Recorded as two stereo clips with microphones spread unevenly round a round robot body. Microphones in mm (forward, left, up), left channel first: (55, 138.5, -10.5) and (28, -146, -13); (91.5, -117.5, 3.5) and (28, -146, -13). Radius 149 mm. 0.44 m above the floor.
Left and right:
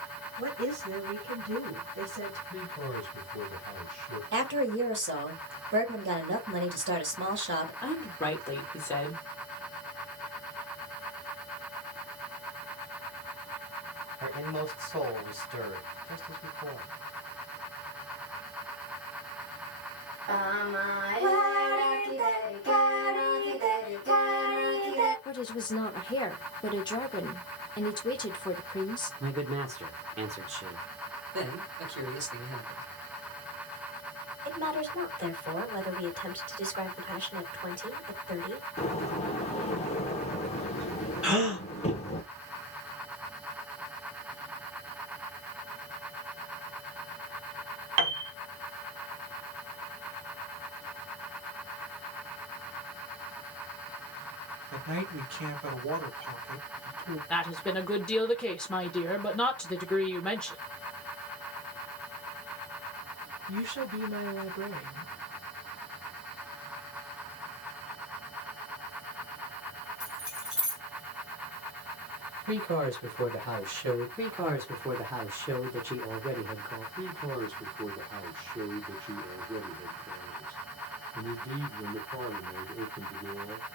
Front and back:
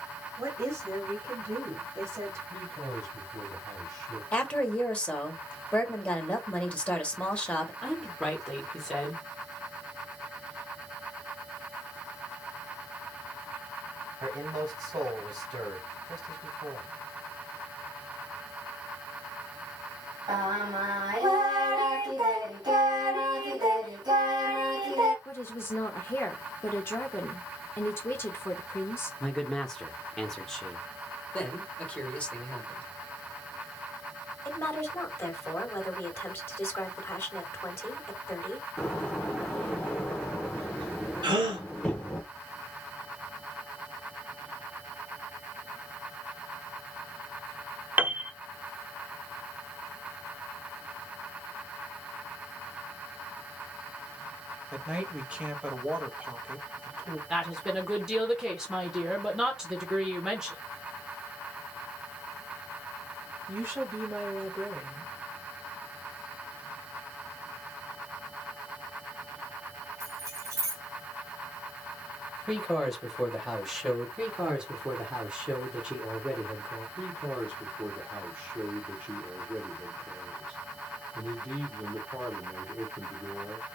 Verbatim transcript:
What is there we can do? They said three cars before the house shook. After a year or so, Bergman got enough money to start a small shop. I'm right late, he said. Her inmost soul was stirred, just as before. But it was not a hare, but a dragon, and it waited for the prince. My good master, answered she. Then a curious thing happened. It matters not, therefore, whether we attempt to describe the passion at twenty, at thirty. At night we camp at a water pocket. That has been a good deal the case, my dear, but not to the degree you mention. You shall be my librarian. Three cars before the house showed. Three cars before the house showed that she already had called. Three cars before the house showed that she already had called. And indeed, when the parlour maid opened the door,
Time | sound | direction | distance
0.4 | a woman speaking | 125° right | 2 m
2.5 | a man speaking | 165° right | 2 m
4.3 | a woman speaking | 55° right | 1.9 m
7.8 | a woman speaking | 145° left | 1.3 m
14.2 | a man speaking | 165° right | 2 m
20.3 | singing | 150° right | 1.8 m
25.2 | a woman speaking | 40° left | 0.9 m
29.2 | a man speaking | 75° right | 0.8 m
31.3 | a man speaking | 55° right | 1.9 m
34.5 | a woman speaking | 35° right | 2.5 m
38.8 | a door slam | 115° left | 0.7 m
41.2 | a gasp | 175° left | 1.4 m
48.0 | a piano | 95° right | 0.7 m
54.7 | a man speaking | 90° right | 1.8 m
57.3 | a woman speaking | 165° left | 0.8 m
63.5 | a woman speaking | 110° right | 1.4 m
70.0 | keys jangling | straight behind | 1.0 m
72.5 | a man speaking | 75° right | 2.0 m
74.2 | a man speaking | 165° right | 1.4 m
77.0 | a man speaking | 150° right | 1.4 m